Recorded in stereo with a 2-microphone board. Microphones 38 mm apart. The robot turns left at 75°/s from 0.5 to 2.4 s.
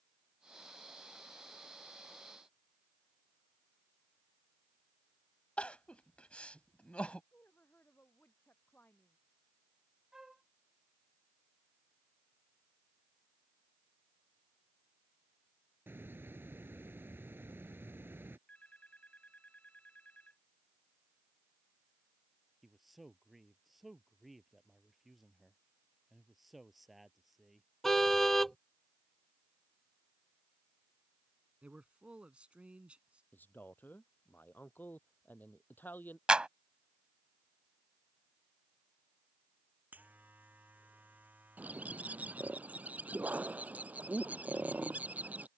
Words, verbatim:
No. Never heard of a woodchuck climbing. He was so grieved, so grieved at my refusing her, and it was so sad to see. They were full of strange... His daughter, my uncle, and an Italian...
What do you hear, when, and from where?
5.6 s crying: 35° left (ahead or behind)
7.3 s a woman speaking: 60° left (ahead or behind)
10.1 s a flute: 10° right (ahead or behind)
15.9 s a hiss: 75° right (ahead or behind)
18.5 s a phone ringing: 40° left (ahead or behind)
22.6 s a man speaking: 5° right (ahead or behind)
27.8 s a car horn: 5° left (ahead or behind)
31.6 s a man speaking: 30° right (ahead or behind)
33.3 s a man speaking: 55° left (ahead or behind)
36.3 s a clap: 25° right (ahead or behind)
39.9 s a buzzer: 50° right (ahead or behind)
41.6 s a bird: 45° right (ahead or behind)